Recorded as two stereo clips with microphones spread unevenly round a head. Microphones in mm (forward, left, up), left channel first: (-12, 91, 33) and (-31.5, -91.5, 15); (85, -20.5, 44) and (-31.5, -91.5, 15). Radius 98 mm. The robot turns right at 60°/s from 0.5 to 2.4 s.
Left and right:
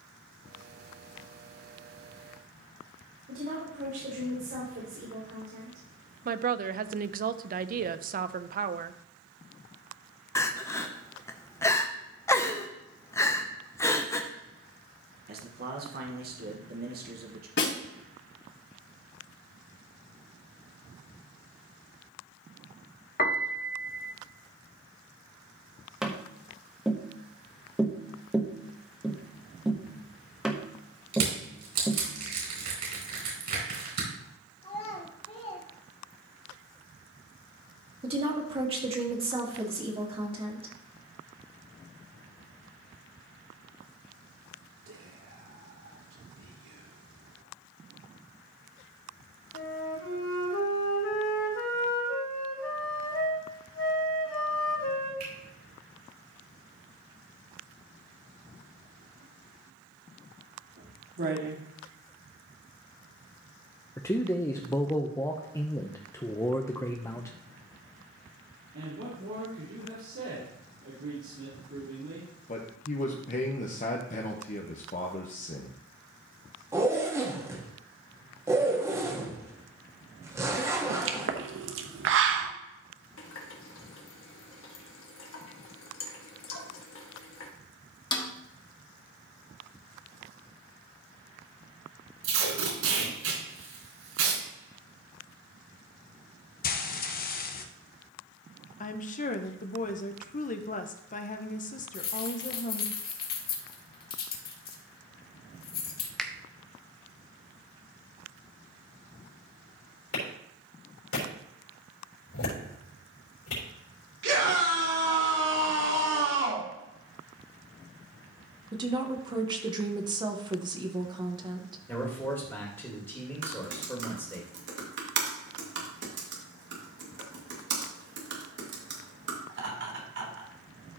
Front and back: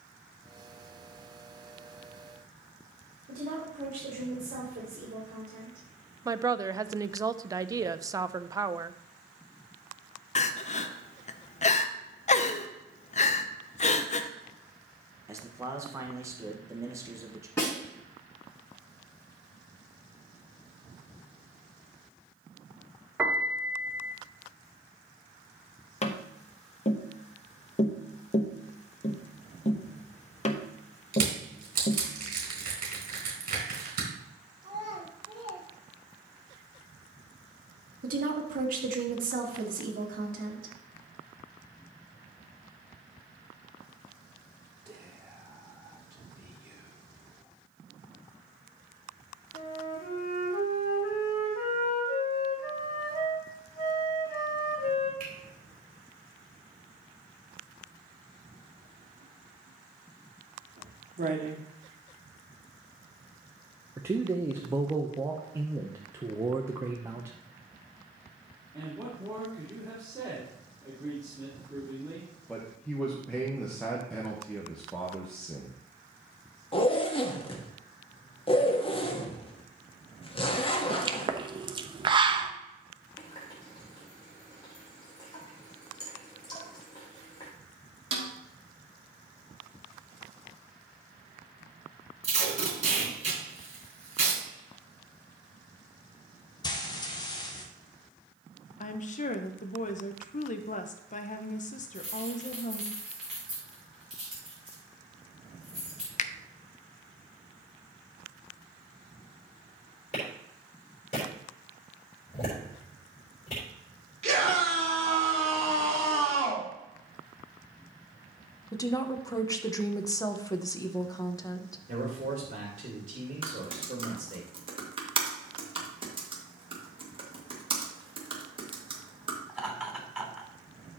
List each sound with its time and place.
3.3 s a woman speaking: 130° right, 4.5 m
6.2 s a woman speaking: 100° right, 0.5 m
10.3 s crying: 5° left, 0.7 m
15.3 s a man speaking: 95° right, 1.3 m
17.6 s a snare drum: 110° left, 4.5 m
23.2 s a piano: 120° left, 1.0 m
26.0 s tapping: 10° right, 1.1 m
31.1 s crushing: 135° right, 4 m
34.6 s a child speaking: 145° left, 2 m
38.0 s a woman speaking: 155° right, 2 m
44.9 s whispering: 85° right, 4 m
49.5 s a flute: 55° left, 3 m
55.2 s a finger snap: 135° right, 4 m
58.7 s writing: 130° right, 1.9 m
64.0 s a man speaking: 160° left, 0.7 m
68.7 s a man speaking: 85° right, 4 m
72.5 s a man speaking: 125° left, 1.0 m
76.7 s a zipper: 20° right, 1.3 m
80.9 s a pop: 100° right, 1.0 m
83.2 s a running tap: 100° left, 1.6 m
88.1 s a snare drum: 150° left, 1.4 m
92.2 s tape being pulled: 110° right, 4 m
96.6 s frying: 95° left, 0.9 m
98.8 s a woman speaking: 45° left, 0.8 m
101.9 s keys jangling: 120° left, 1.7 m
106.2 s a finger snap: 5° right, 0.5 m
110.1 s a clap: 90° left, 4 m
114.2 s a scream: 115° right, 4 m
118.7 s a woman speaking: 40° right, 1.1 m
121.9 s a man speaking: 160° left, 2 m
123.4 s typing on a keyboard: 105° right, 1.9 m
129.5 s laughter: 65° right, 3.5 m